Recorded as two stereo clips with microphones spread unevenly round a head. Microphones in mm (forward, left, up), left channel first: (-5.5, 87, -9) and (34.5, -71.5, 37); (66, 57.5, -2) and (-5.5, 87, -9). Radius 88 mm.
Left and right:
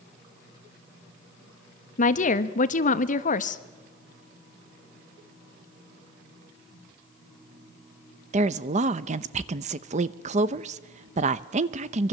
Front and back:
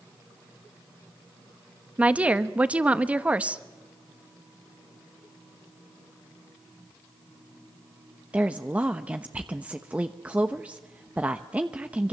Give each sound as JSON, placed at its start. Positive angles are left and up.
{"t": 2.0, "sound": "a woman speaking", "azimuth_deg": 90, "distance_m": 1.2}
{"t": 8.3, "sound": "a woman speaking", "azimuth_deg": -130, "distance_m": 0.8}